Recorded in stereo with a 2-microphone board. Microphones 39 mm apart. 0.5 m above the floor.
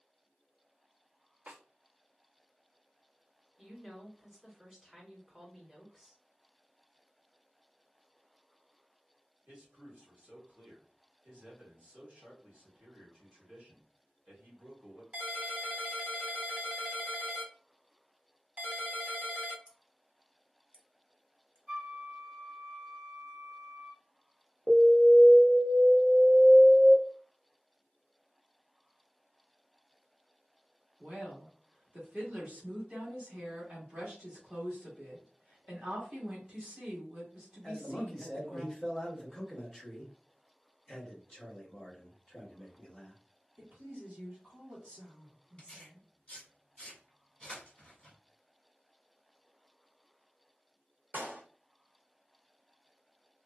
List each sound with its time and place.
1.5 s a snare drum: 40° right (ahead or behind), 1.3 m
3.6 s a woman speaking: 10° right (ahead or behind), 1.5 m
9.5 s a man speaking: 40° right (ahead or behind), 1.3 m
15.1 s a ringtone: 50° right (ahead or behind), 0.8 m
19.6 s scissors: 35° right (ahead or behind), 0.8 m
21.7 s a flute: 15° right (ahead or behind), 1.4 m
24.7 s an alarm: 20° right (ahead or behind), 0.8 m
31.0 s a woman speaking: 35° right (ahead or behind), 1.1 m
37.6 s a man speaking: 20° left (ahead or behind), 0.9 m
43.6 s a woman speaking: 40° right (ahead or behind), 1.7 m
45.6 s tearing paper: 25° left (ahead or behind), 1.4 m
51.1 s a clap: 50° right (ahead or behind), 1.0 m